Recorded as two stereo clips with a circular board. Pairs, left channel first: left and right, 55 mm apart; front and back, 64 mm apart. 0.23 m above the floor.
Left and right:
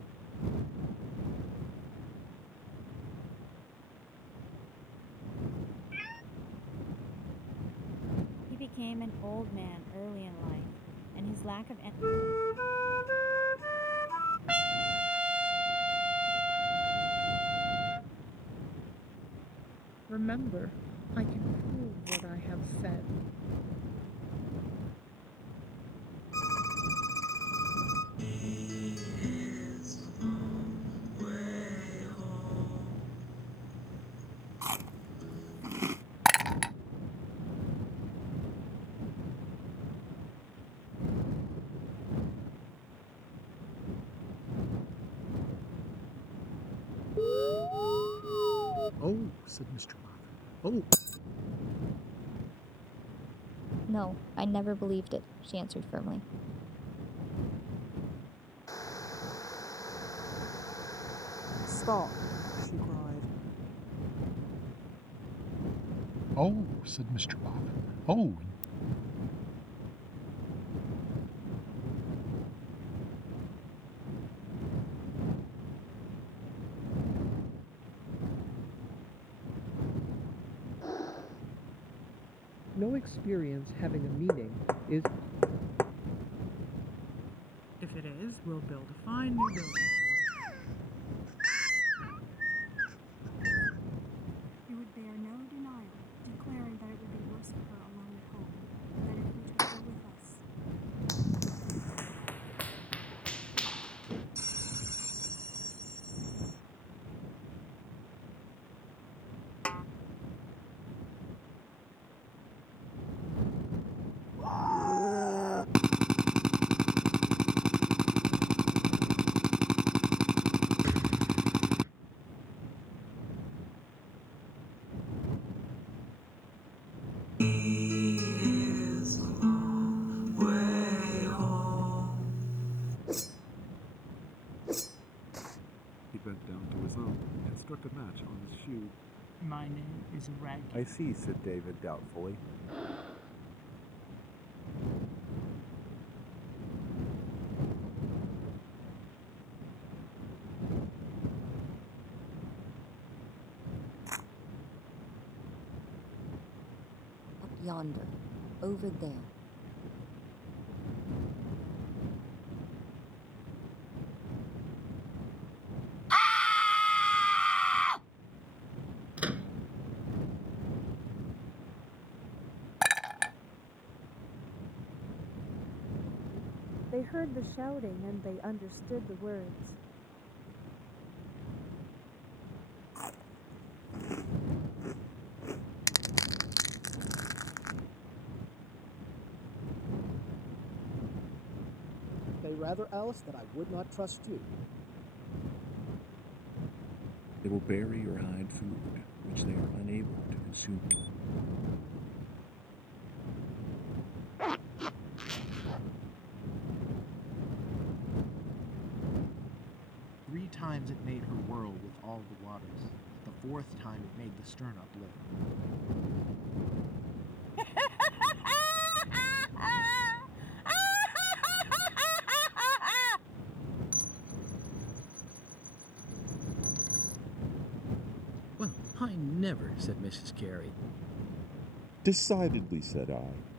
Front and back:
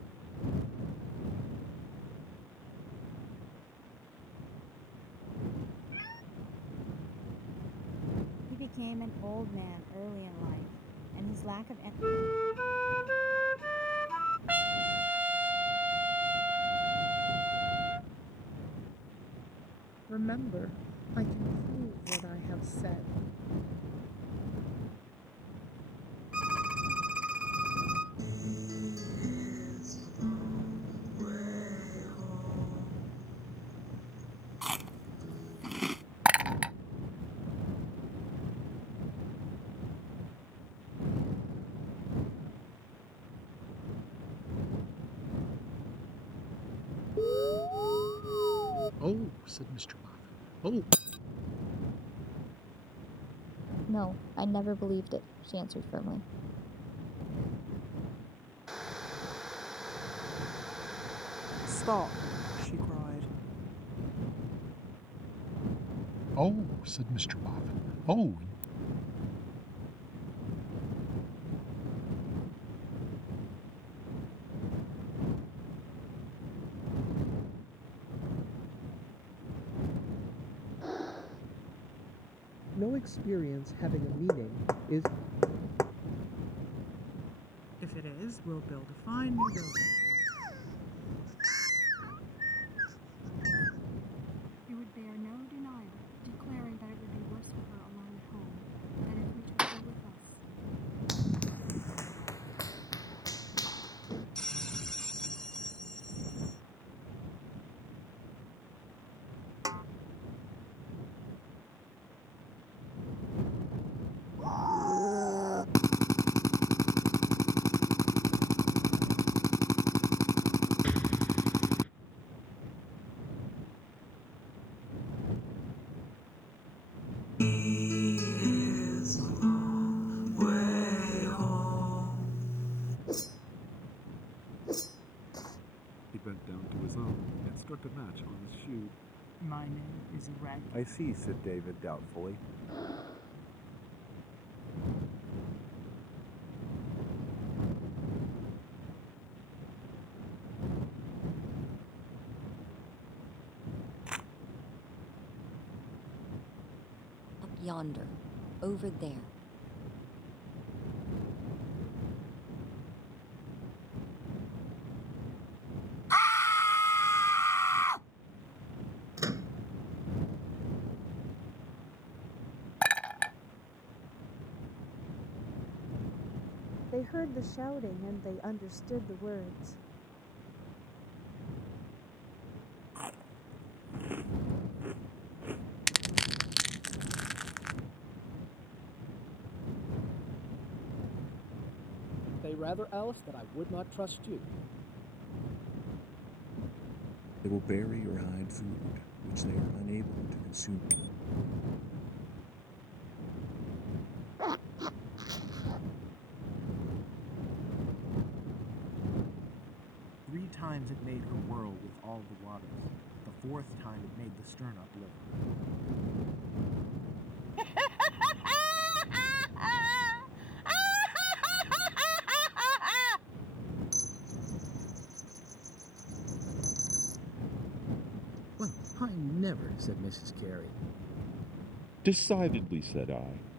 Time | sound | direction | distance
5.9 | a cat meowing | 10° right | ?
8.5 | a woman speaking | 140° left | ?
12.0 | a flute | 75° left | ?
14.5 | a trumpet | 140° right | ?
20.1 | a woman speaking | 25° left | ?
22.1 | crumpling | 45° right | ?
26.3 | a violin | 110° left | ?
28.2 | a guitar | 175° right | ?
34.6 | chewing | 95° right | ?
36.2 | a clink | 175° right | ?
47.2 | an alarm | 20° left | ?
49.0 | a man speaking | 105° left | ?
50.9 | breaking glass | 110° left | ?
53.9 | a woman speaking | straight ahead | ?
58.7 | boiling | 95° left | ?
61.7 | a woman speaking | 90° left | ?
66.4 | a man speaking | 125° right | ?
68.6 | a ringtone | 170° right | ?
80.8 | breathing | 90° left | ?
82.7 | a man speaking | 25° left | ?
84.3 | knocking | 40° left | ?
87.8 | a woman speaking | 40° left | ?
89.4 | a baby crying | 165° right | ?
94.7 | a woman speaking | 120° right | ?
99.6 | a thud | 105° left | ?
101.1 | running footsteps | 95° left | ?
104.3 | a bell | 80° right | ?
109.7 | a snare drum | 160° left | ?
114.4 | a scream | 160° left | ?
115.8 | a drill | 15° right | ?
120.8 | an explosion | 65° right | ?
127.4 | a guitar | 45° right | ?
133.1 | a whoosh | 5° right | ?
136.1 | a man speaking | 50° left | ?
139.4 | a woman speaking | 15° left | ?
140.7 | a man speaking | 50° left | ?
142.7 | breathing | 20° right | ?
154.1 | crumpling | 105° right | ?
157.4 | a woman speaking | 90° right | ?
166.1 | a scream | 25° left | ?
169.2 | a microwave | 150° right | ?
172.8 | a clink | 20° right | ?
176.9 | a woman speaking | 40° right | ?
182.9 | chewing | 120° left | ?
185.9 | crushing | 85° left | ?
192.4 | a man speaking | 60° right | ?
197.4 | a man speaking | 35° left | ?
200.9 | a bicycle bell | 140° left | ?
204.4 | a zipper | 170° left | ?
210.3 | a man speaking | 160° left | ?
217.6 | laughter | 120° left | ?
223.9 | dishes clattering | 155° right | ?
228.6 | a man speaking | straight behind | ?
232.1 | a man speaking | 115° right | ?